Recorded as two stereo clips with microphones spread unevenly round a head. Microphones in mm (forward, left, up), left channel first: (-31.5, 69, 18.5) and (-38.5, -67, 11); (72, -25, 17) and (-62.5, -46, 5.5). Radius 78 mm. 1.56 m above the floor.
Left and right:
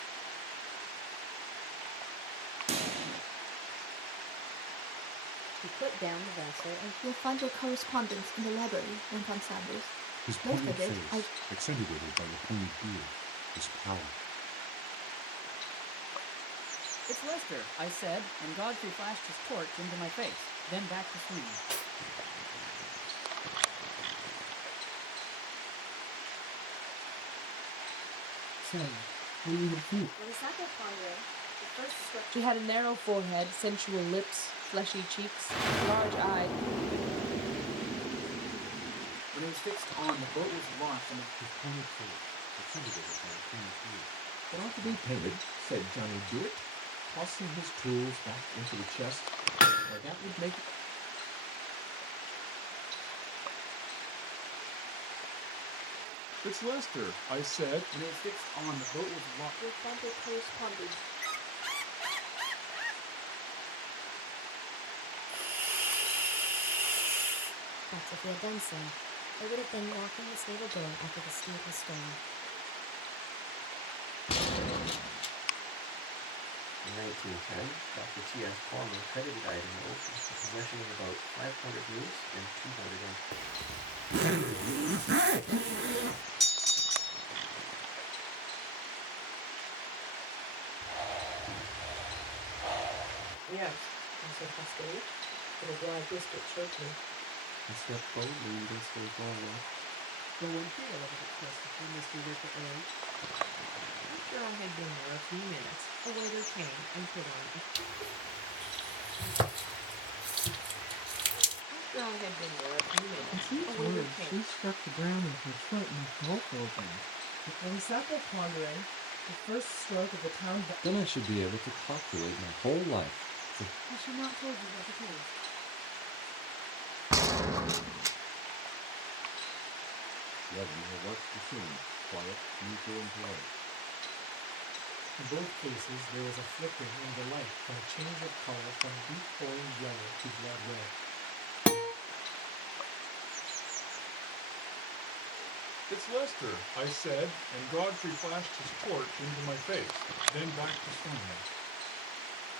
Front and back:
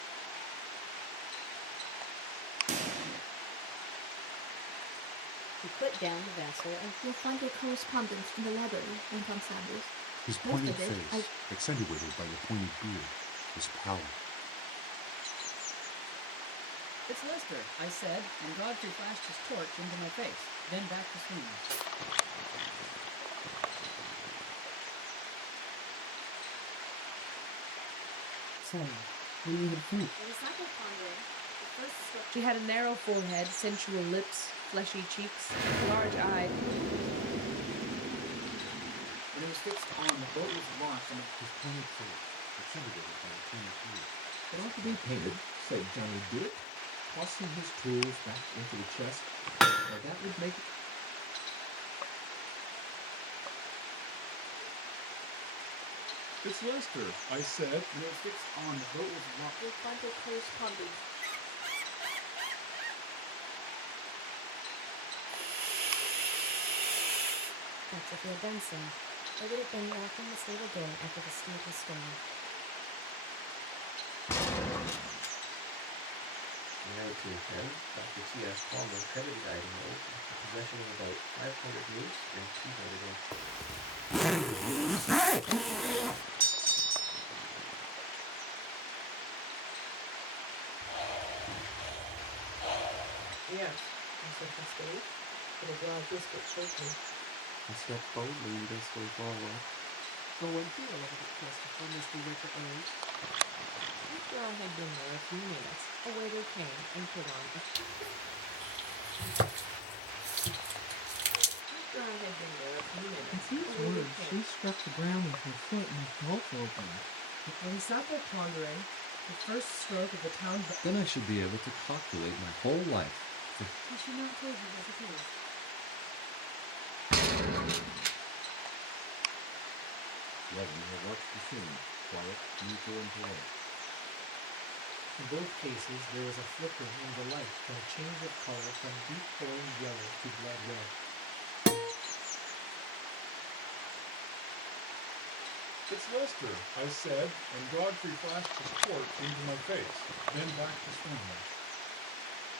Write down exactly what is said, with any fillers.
He put down the vessel and... You'll find your correspondence in the library, went on Sanders. His pointed face, I've... accentuated by the pointed beard, was power. It's Lester, I said, and Godfrey flashed his torch into my face, then back to Sweeney. So, what do you think? Well, he's not that pondering. The first struck... She had a narrow forehead, sensual lips, fleshy cheeks, large eyes. When it was fixed on, the boat was launched and his pointed face, accentuated by the pointed beard. It ought to be painted, said Johnny Dewitt, tossing his tools back into the chest. Now that would make it... It's Lester, I said. When it was fixed on, the boat was launched. Your friendly correspondence. That's if he had done so. I would have been locking the stable door after the steed was stolen. In nineteen ten, Doctor T S Palmer credited item notes with the possession of about five hundred moose and two hundred inches. Yes, I said hastily, with a broad biscuit shortly. I stepped boldly against the forward. Go in here over the quest for Mister Ricker Earl. After I had been there a few minutes, a waiter came and put on a... After I had been there a few minutes, a waiter came... She struck the ground with her foot and the gulf opened. When he sat there pondering, the first stroke of the town... Then I should be able to calculate my whole life. I should not told you what it is. Revenue works the same, quiet, neutral, and polite. In both cases, there was a flickering in the light from a change of color from deep orange yellow to blood red. It's Lester, I said, and Godfrey flashed his torch into my face, then back to Sweeney.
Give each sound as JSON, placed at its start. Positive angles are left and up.
{"t": 2.7, "sound": "a pop", "azimuth_deg": -135, "distance_m": 0.8}
{"t": 5.6, "sound": "a woman speaking", "azimuth_deg": -25, "distance_m": 1.0}
{"t": 7.0, "sound": "a woman speaking", "azimuth_deg": -155, "distance_m": 1.3}
{"t": 10.3, "sound": "a man speaking", "azimuth_deg": -50, "distance_m": 0.6}
{"t": 17.1, "sound": "a man speaking", "azimuth_deg": -170, "distance_m": 1.1}
{"t": 21.7, "sound": "cutlery clinking", "azimuth_deg": -175, "distance_m": 1.9}
{"t": 28.6, "sound": "a woman speaking", "azimuth_deg": 50, "distance_m": 1.3}
{"t": 30.2, "sound": "a woman speaking", "azimuth_deg": -160, "distance_m": 2.0}
{"t": 32.3, "sound": "a woman speaking", "azimuth_deg": -145, "distance_m": 0.6}
{"t": 35.5, "sound": "an explosion", "azimuth_deg": 180, "distance_m": 1.2}
{"t": 39.3, "sound": "a man speaking", "azimuth_deg": -155, "distance_m": 1.9}
{"t": 41.4, "sound": "a man speaking", "azimuth_deg": 35, "distance_m": 0.9}
{"t": 44.5, "sound": "a man speaking", "azimuth_deg": -140, "distance_m": 2.0}
{"t": 49.6, "sound": "hammering", "azimuth_deg": 95, "distance_m": 0.7}
{"t": 56.4, "sound": "a man speaking", "azimuth_deg": -160, "distance_m": 0.8}
{"t": 57.9, "sound": "a man speaking", "azimuth_deg": 180, "distance_m": 1.4}
{"t": 59.6, "sound": "a woman speaking", "azimuth_deg": 25, "distance_m": 1.6}
{"t": 61.1, "sound": "a squeak", "azimuth_deg": 170, "distance_m": 2.0}
{"t": 65.3, "sound": "a hiss", "azimuth_deg": -170, "distance_m": 2.0}
{"t": 67.9, "sound": "a woman speaking", "azimuth_deg": 135, "distance_m": 0.8}
{"t": 74.3, "sound": "a gunshot", "azimuth_deg": 70, "distance_m": 0.5}
{"t": 76.8, "sound": "a man speaking", "azimuth_deg": 180, "distance_m": 2.0}
{"t": 83.3, "sound": "a zipper", "azimuth_deg": -80, "distance_m": 0.6}
{"t": 86.4, "sound": "a bell", "azimuth_deg": 175, "distance_m": 3.0}
{"t": 90.8, "sound": "breathing", "azimuth_deg": -10, "distance_m": 2.0}
{"t": 93.5, "sound": "a woman speaking", "azimuth_deg": -170, "distance_m": 2.5}
{"t": 97.7, "sound": "a man speaking", "azimuth_deg": -75, "distance_m": 0.6}
{"t": 100.4, "sound": "a woman speaking", "azimuth_deg": -40, "distance_m": 1.1}
{"t": 104.1, "sound": "a woman speaking", "azimuth_deg": -115, "distance_m": 0.8}
{"t": 107.8, "sound": "crushing", "azimuth_deg": -145, "distance_m": 2.5}
{"t": 111.7, "sound": "a woman speaking", "azimuth_deg": -175, "distance_m": 2.0}
{"t": 113.3, "sound": "a woman speaking", "azimuth_deg": 30, "distance_m": 0.6}
{"t": 117.6, "sound": "a woman speaking", "azimuth_deg": 35, "distance_m": 1.8}
{"t": 120.8, "sound": "a man speaking", "azimuth_deg": 30, "distance_m": 0.8}
{"t": 123.9, "sound": "a woman speaking", "azimuth_deg": -145, "distance_m": 2.5}
{"t": 127.1, "sound": "a gunshot", "azimuth_deg": -160, "distance_m": 0.6}
{"t": 130.5, "sound": "a man speaking", "azimuth_deg": 10, "distance_m": 0.8}
{"t": 135.2, "sound": "a man speaking", "azimuth_deg": -145, "distance_m": 2.0}
{"t": 141.7, "sound": "a guitar", "azimuth_deg": 165, "distance_m": 1.0}
{"t": 145.9, "sound": "a man speaking", "azimuth_deg": -175, "distance_m": 1.6}